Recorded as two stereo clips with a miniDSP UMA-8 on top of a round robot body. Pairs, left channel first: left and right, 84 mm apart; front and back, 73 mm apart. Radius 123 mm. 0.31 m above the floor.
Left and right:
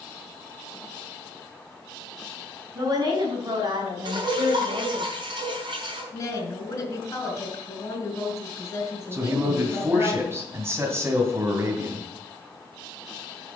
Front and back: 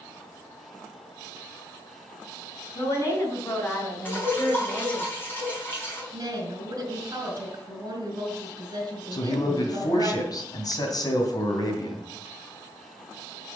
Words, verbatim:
Though a native of Rhode Island and a Puritan agent, nay, nor would it be politic for one revolt his possessions. So he loaded four ships and set sail for Arabia.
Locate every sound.
2.8 s a woman speaking: 50° right, 4.5 m; by 5.0 s 80° right, 3 m
4.0 s dripping: 60° right, 4 m
6.1 s a woman speaking: 140° left, 4.5 m
9.1 s a man speaking: 30° right, 2.5 m